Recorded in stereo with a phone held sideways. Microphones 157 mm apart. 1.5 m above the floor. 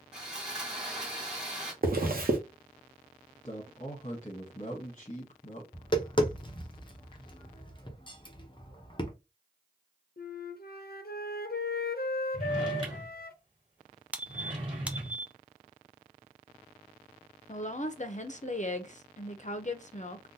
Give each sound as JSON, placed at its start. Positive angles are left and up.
{"t": 0.1, "sound": "sawing", "side_deg": -5, "distance_m": 2.0}
{"t": 1.8, "sound": "a zipper", "side_deg": -65, "distance_m": 0.8}
{"t": 3.5, "sound": "a man speaking", "side_deg": 40, "distance_m": 0.9}
{"t": 5.7, "sound": "tapping", "side_deg": 30, "distance_m": 0.7}
{"t": 10.2, "sound": "a flute", "side_deg": 75, "distance_m": 0.5}
{"t": 12.3, "sound": "a drawer", "side_deg": -35, "distance_m": 1.9}
{"t": 14.1, "sound": "a squeak", "side_deg": -10, "distance_m": 0.5}
{"t": 17.5, "sound": "a woman speaking", "side_deg": 50, "distance_m": 0.6}